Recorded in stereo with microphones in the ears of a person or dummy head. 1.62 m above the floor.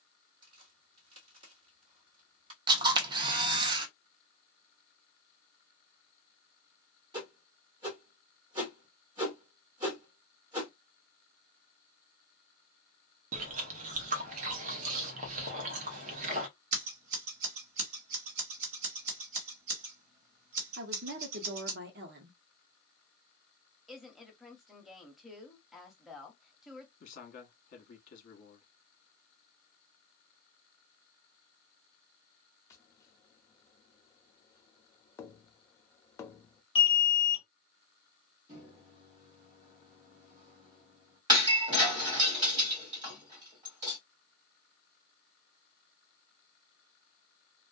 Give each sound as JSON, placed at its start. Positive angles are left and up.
{"t": 0.4, "sound": "a crack", "side_deg": -30, "distance_m": 1.4}
{"t": 2.7, "sound": "a camera shutter", "side_deg": -25, "distance_m": 0.7}
{"t": 7.1, "sound": "a whoosh", "side_deg": -25, "distance_m": 1.7}
{"t": 13.3, "sound": "chewing", "side_deg": -45, "distance_m": 0.9}
{"t": 16.7, "sound": "scissors", "side_deg": -50, "distance_m": 1.5}
{"t": 20.8, "sound": "a woman speaking", "side_deg": -65, "distance_m": 0.9}
{"t": 23.9, "sound": "a woman speaking", "side_deg": 0, "distance_m": 0.6}
{"t": 27.0, "sound": "a man speaking", "side_deg": 50, "distance_m": 1.1}
{"t": 32.7, "sound": "tapping", "side_deg": 20, "distance_m": 0.5}
{"t": 36.8, "sound": "an alarm", "side_deg": 35, "distance_m": 1.3}
{"t": 38.5, "sound": "a microwave", "side_deg": -25, "distance_m": 1.4}
{"t": 41.3, "sound": "breaking glass", "side_deg": -25, "distance_m": 1.9}